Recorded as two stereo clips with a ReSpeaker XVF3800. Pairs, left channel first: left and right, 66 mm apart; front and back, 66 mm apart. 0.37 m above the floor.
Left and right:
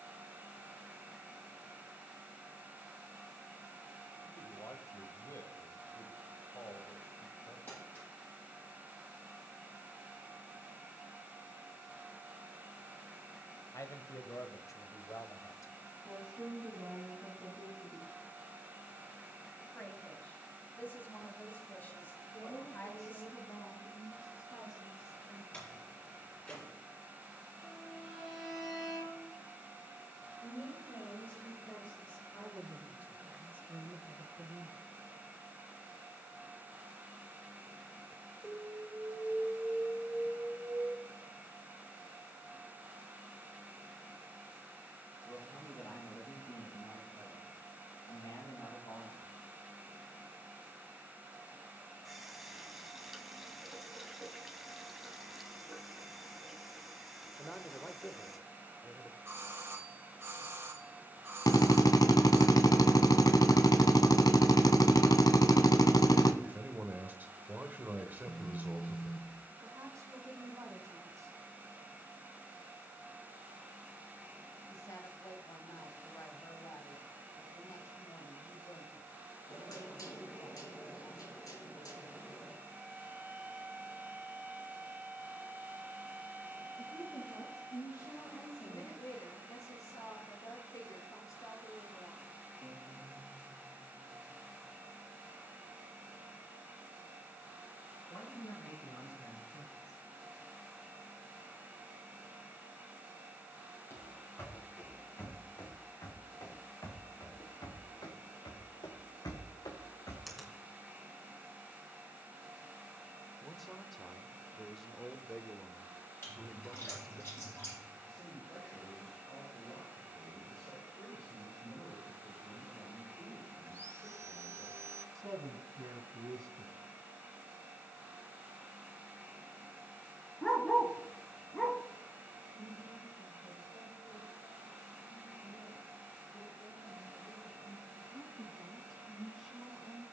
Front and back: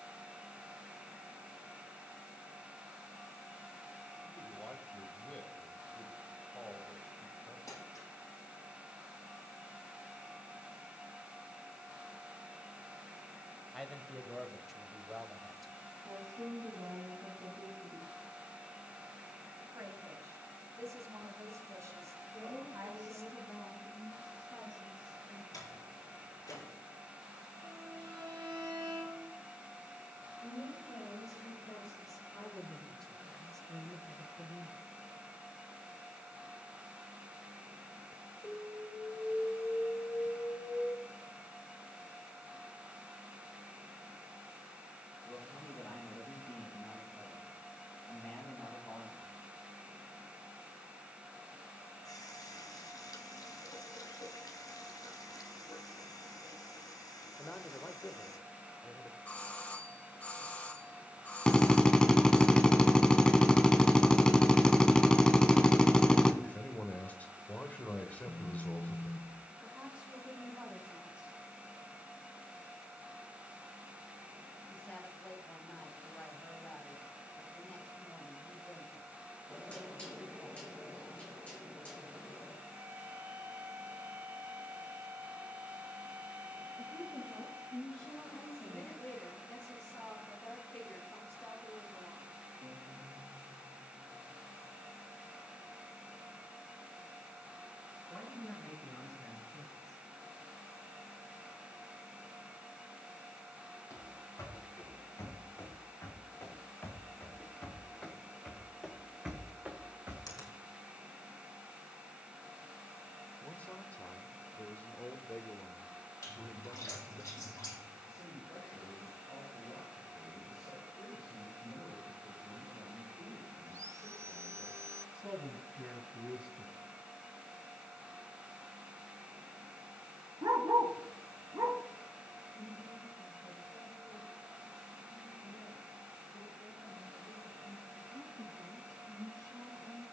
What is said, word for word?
Ivan Fyodorovich will do well by that time. Pray fish. This is one of those fishes that are highly abound in most spices. In many plays and farces, algorithm turns are method of belief. Command is a right good one. Over the... If anyone asks, why should I accept the results of them? Perhaps we'll give them another chance. He sat up late all night to write her a letter, but the next morning he burnt it. If we can help, you shall answer. A minute later, Nessie saw a dark figure come stealthily along. Why did you not make the honest man's acquaintance? Once on a time, there was an old beggar woman who had gone out to the... Cindy Fletcher was taught philosophy to set free some of its neuroconstituents along with foolishness, pitfalls, or... Seventh characteristic. In contrast with the hard-core self-esteem, yet the daring ability. If you can help, you shall answer.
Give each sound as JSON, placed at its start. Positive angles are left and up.
{"t": 4.2, "sound": "a man speaking", "azimuth_deg": 70, "distance_m": 1.7}
{"t": 7.7, "sound": "crumpling", "azimuth_deg": 35, "distance_m": 9.0}
{"t": 13.7, "sound": "a man speaking", "azimuth_deg": 90, "distance_m": 1.4}
{"t": 16.0, "sound": "a woman speaking", "azimuth_deg": -165, "distance_m": 3.0}
{"t": 19.6, "sound": "a woman speaking", "azimuth_deg": 150, "distance_m": 2.5}
{"t": 22.3, "sound": "a woman speaking", "azimuth_deg": 60, "distance_m": 5.5}
{"t": 25.5, "sound": "a door slam", "azimuth_deg": 25, "distance_m": 7.5}
{"t": 27.6, "sound": "a violin", "azimuth_deg": -175, "distance_m": 4.0}
{"t": 30.4, "sound": "a woman speaking", "azimuth_deg": 25, "distance_m": 9.0}
{"t": 32.4, "sound": "a man speaking", "azimuth_deg": -80, "distance_m": 1.0}
{"t": 38.4, "sound": "an alarm", "azimuth_deg": -10, "distance_m": 3.0}
{"t": 45.2, "sound": "a man speaking", "azimuth_deg": 70, "distance_m": 7.0}
{"t": 52.0, "sound": "a running tap", "azimuth_deg": 0, "distance_m": 1.5}
{"t": 57.4, "sound": "a man speaking", "azimuth_deg": 30, "distance_m": 0.8}
{"t": 59.2, "sound": "a doorbell", "azimuth_deg": -60, "distance_m": 2.0}
{"t": 61.5, "sound": "a drill", "azimuth_deg": 75, "distance_m": 1.1}
{"t": 66.4, "sound": "a man speaking", "azimuth_deg": -50, "distance_m": 1.5}
{"t": 68.1, "sound": "a phone buzzing", "azimuth_deg": 5, "distance_m": 0.6}
{"t": 69.6, "sound": "a woman speaking", "azimuth_deg": -110, "distance_m": 3.0}
{"t": 74.7, "sound": "a woman speaking", "azimuth_deg": 70, "distance_m": 2.0}
{"t": 79.5, "sound": "knocking", "azimuth_deg": 70, "distance_m": 4.5}
{"t": 82.7, "sound": "a violin", "azimuth_deg": -150, "distance_m": 4.0}
{"t": 86.8, "sound": "a woman speaking", "azimuth_deg": 70, "distance_m": 5.5}
{"t": 88.6, "sound": "a woman speaking", "azimuth_deg": 65, "distance_m": 6.5}
{"t": 92.6, "sound": "a guitar", "azimuth_deg": -165, "distance_m": 3.5}
{"t": 98.1, "sound": "a man speaking", "azimuth_deg": 80, "distance_m": 5.5}
{"t": 103.9, "sound": "running footsteps", "azimuth_deg": 40, "distance_m": 5.0}
{"t": 110.3, "sound": "a finger snap", "azimuth_deg": 0, "distance_m": 4.5}
{"t": 113.4, "sound": "a man speaking", "azimuth_deg": 5, "distance_m": 1.0}
{"t": 116.2, "sound": "a splash", "azimuth_deg": 40, "distance_m": 9.5}
{"t": 118.0, "sound": "a man speaking", "azimuth_deg": 25, "distance_m": 7.5}
{"t": 123.7, "sound": "sawing", "azimuth_deg": -135, "distance_m": 0.5}
{"t": 125.2, "sound": "a man speaking", "azimuth_deg": -105, "distance_m": 2.5}
{"t": 130.4, "sound": "a dog barking", "azimuth_deg": 165, "distance_m": 2.0}
{"t": 132.6, "sound": "a woman speaking", "azimuth_deg": 40, "distance_m": 6.5}
{"t": 137.9, "sound": "a woman speaking", "azimuth_deg": -175, "distance_m": 3.5}